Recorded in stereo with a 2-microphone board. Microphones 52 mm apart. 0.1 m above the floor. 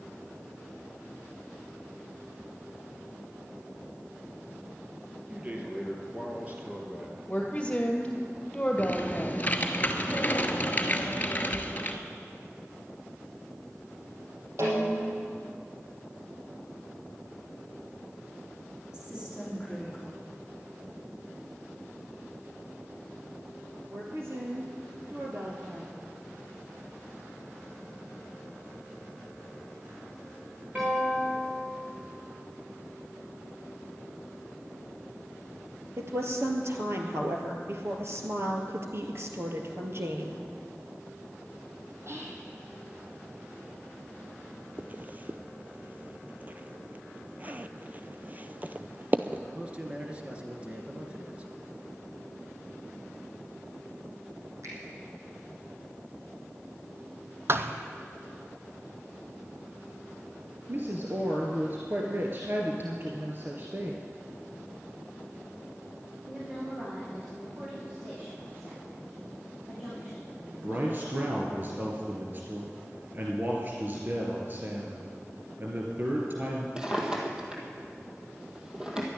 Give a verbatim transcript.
A few days later, wireless telegraph. Work resumed. Doorbell again. System critical. Work resumed. Doorbell again. It was some time, however, before a smile could be extorted from Jane. Those two men are discussing the day of the lieutenant. Missus Orr, who was quite rich, had attempted no such thing. Rice drowned his healthy morsel and washed his dead on sand, and the third time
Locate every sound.
5.3 s a man speaking: 25° right (ahead or behind), 2.5 m
7.3 s a woman speaking: 20° left (ahead or behind), 2 m
8.8 s typing on a keyboard: 35° left (ahead or behind), 1.0 m
14.6 s a snare drum: 60° right (ahead or behind), 4.5 m
18.9 s a woman speaking: 10° right (ahead or behind), 6 m
23.9 s a woman speaking: 55° right (ahead or behind), 2 m
30.8 s a guitar: 25° right (ahead or behind), 6.5 m
36.0 s a woman speaking: 55° right (ahead or behind), 2 m
42.1 s whispering: 55° right (ahead or behind), 3 m
44.8 s a zipper: 35° right (ahead or behind), 0.6 m
49.5 s a man speaking: 20° right (ahead or behind), 1.7 m
54.6 s a finger snap: 70° right (ahead or behind), 4 m
57.5 s a thud: 50° right (ahead or behind), 0.7 m
60.7 s a woman speaking: 45° right (ahead or behind), 1.5 m
66.3 s a woman speaking: 35° right (ahead or behind), 5 m
70.6 s a man speaking: 40° right (ahead or behind), 2 m
76.8 s a drawer: 15° right (ahead or behind), 1.9 m